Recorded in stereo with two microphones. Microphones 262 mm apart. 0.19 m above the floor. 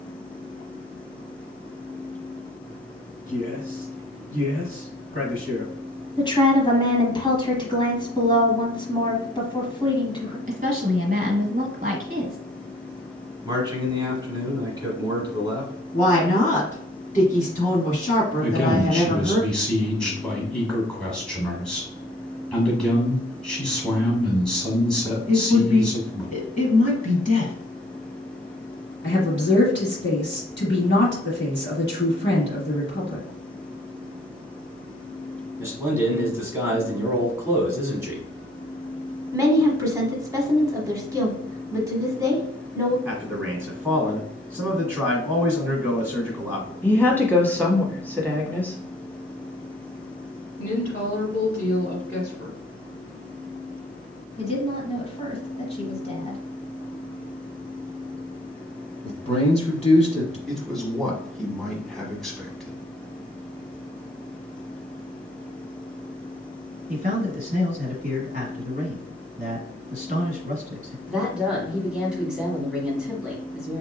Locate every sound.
3.2 s a man speaking: 35° left (ahead or behind), 1.5 m
6.2 s a woman speaking: 20° left (ahead or behind), 1.1 m
10.5 s a woman speaking: 35° right (ahead or behind), 1.3 m
13.4 s a man speaking: 15° right (ahead or behind), 1.3 m
15.9 s a woman speaking: 35° left (ahead or behind), 1.7 m
18.4 s a man speaking: 5° left (ahead or behind), 1.6 m
25.3 s a woman speaking: 30° left (ahead or behind), 1.2 m
29.0 s a woman speaking: 45° left (ahead or behind), 1.7 m
35.6 s a man speaking: 10° right (ahead or behind), 1.3 m
39.3 s a woman speaking: 15° right (ahead or behind), 1.1 m
43.0 s a man speaking: 10° right (ahead or behind), 1.8 m
46.8 s a woman speaking: 5° left (ahead or behind), 1.1 m
50.6 s a woman speaking: 50° left (ahead or behind), 2.0 m
54.4 s a woman speaking: 25° left (ahead or behind), 1.1 m
59.0 s a man speaking: 25° left (ahead or behind), 1.2 m
60.5 s a man speaking: centre (ahead or behind), 1.2 m
66.9 s a man speaking: 35° right (ahead or behind), 1.3 m
71.1 s a woman speaking: 5° right (ahead or behind), 1.4 m